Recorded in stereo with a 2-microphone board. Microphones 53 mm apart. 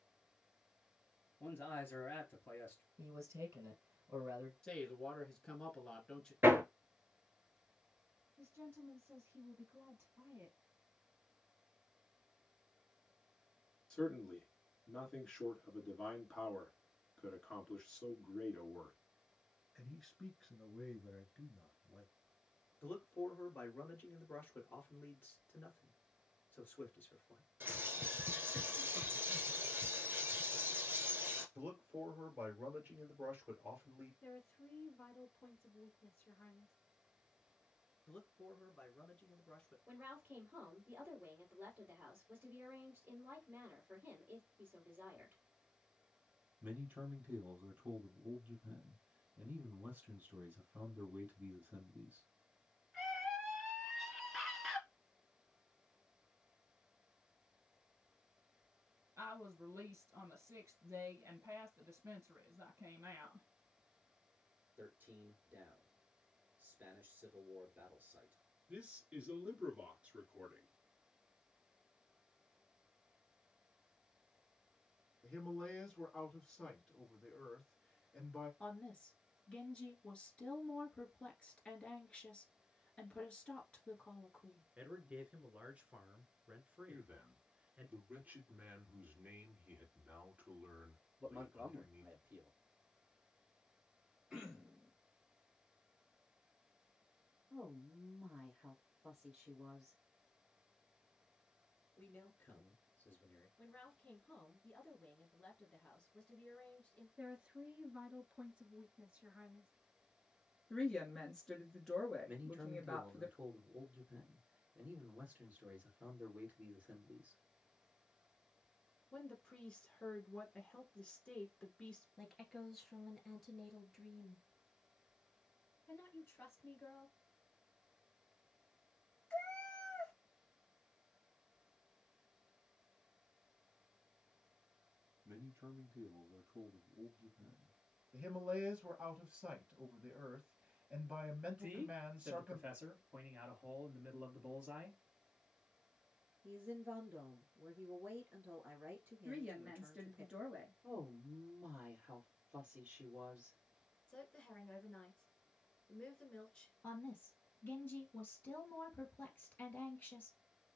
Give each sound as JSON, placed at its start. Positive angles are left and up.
{"t": 1.4, "sound": "a man speaking", "side_deg": 40, "distance_m": 1.7}
{"t": 3.0, "sound": "a man speaking", "side_deg": -60, "distance_m": 2.0}
{"t": 4.6, "sound": "a man speaking", "side_deg": 15, "distance_m": 1.6}
{"t": 6.4, "sound": "hammering", "side_deg": -45, "distance_m": 1.1}
{"t": 8.4, "sound": "a woman speaking", "side_deg": -45, "distance_m": 2.5}
{"t": 13.9, "sound": "a man speaking", "side_deg": 15, "distance_m": 1.7}
{"t": 19.8, "sound": "a man speaking", "side_deg": 5, "distance_m": 1.2}
{"t": 22.8, "sound": "a man speaking", "side_deg": 35, "distance_m": 1.7}
{"t": 27.6, "sound": "a bird", "side_deg": -45, "distance_m": 1.1}
{"t": 31.6, "sound": "a man speaking", "side_deg": -35, "distance_m": 2.5}
{"t": 34.2, "sound": "a woman speaking", "side_deg": 40, "distance_m": 1.3}
{"t": 38.1, "sound": "a man speaking", "side_deg": 20, "distance_m": 1.8}
{"t": 39.9, "sound": "a woman speaking", "side_deg": -30, "distance_m": 2.5}
{"t": 46.6, "sound": "a man speaking", "side_deg": -40, "distance_m": 2.5}
{"t": 52.9, "sound": "a scream", "side_deg": 0, "distance_m": 1.8}
{"t": 59.2, "sound": "a woman speaking", "side_deg": -60, "distance_m": 2.5}
{"t": 64.8, "sound": "a man speaking", "side_deg": -35, "distance_m": 2.5}
{"t": 68.7, "sound": "a man speaking", "side_deg": -20, "distance_m": 1.7}
{"t": 75.2, "sound": "a man speaking", "side_deg": 15, "distance_m": 1.8}
{"t": 78.6, "sound": "a woman speaking", "side_deg": 20, "distance_m": 1.4}
{"t": 84.8, "sound": "a man speaking", "side_deg": -25, "distance_m": 1.1}
{"t": 86.9, "sound": "a man speaking", "side_deg": -35, "distance_m": 2.0}
{"t": 91.2, "sound": "a man speaking", "side_deg": -25, "distance_m": 1.8}
{"t": 94.3, "sound": "throat clearing", "side_deg": -10, "distance_m": 1.5}
{"t": 97.5, "sound": "a woman speaking", "side_deg": -10, "distance_m": 1.6}
{"t": 102.0, "sound": "a man speaking", "side_deg": 35, "distance_m": 1.7}
{"t": 103.6, "sound": "a woman speaking", "side_deg": 20, "distance_m": 1.8}
{"t": 107.2, "sound": "a woman speaking", "side_deg": -20, "distance_m": 1.4}
{"t": 110.7, "sound": "a woman speaking", "side_deg": 5, "distance_m": 1.1}
{"t": 112.3, "sound": "a man speaking", "side_deg": -30, "distance_m": 2.0}
{"t": 119.1, "sound": "a woman speaking", "side_deg": 20, "distance_m": 1.3}
{"t": 122.2, "sound": "a woman speaking", "side_deg": 0, "distance_m": 1.6}
{"t": 125.9, "sound": "a woman speaking", "side_deg": 40, "distance_m": 2.0}
{"t": 129.3, "sound": "a cat meowing", "side_deg": 25, "distance_m": 1.1}
{"t": 135.2, "sound": "a man speaking", "side_deg": -50, "distance_m": 1.8}
{"t": 138.1, "sound": "a man speaking", "side_deg": -20, "distance_m": 2.0}
{"t": 141.6, "sound": "a man speaking", "side_deg": -30, "distance_m": 2.5}
{"t": 146.4, "sound": "a woman speaking", "side_deg": -40, "distance_m": 1.9}
{"t": 149.2, "sound": "a woman speaking", "side_deg": -15, "distance_m": 1.3}
{"t": 150.8, "sound": "a woman speaking", "side_deg": -30, "distance_m": 2.0}
{"t": 154.1, "sound": "a woman speaking", "side_deg": 20, "distance_m": 1.4}
{"t": 156.8, "sound": "a woman speaking", "side_deg": 35, "distance_m": 2.0}